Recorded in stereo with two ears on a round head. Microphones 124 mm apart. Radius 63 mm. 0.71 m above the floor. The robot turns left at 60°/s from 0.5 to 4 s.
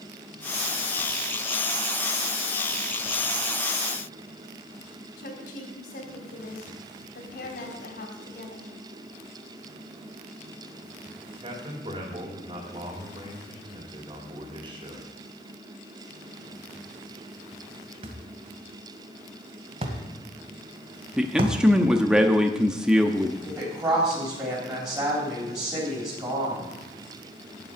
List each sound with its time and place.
5.2 s a woman speaking: 80° left, 3 m
11.4 s a man speaking: 35° right (ahead or behind), 2.5 m
18.0 s a thud: 45° right (ahead or behind), 2 m
21.2 s a man speaking: 5° right (ahead or behind), 0.7 m
23.5 s a woman speaking: 25° right (ahead or behind), 3.5 m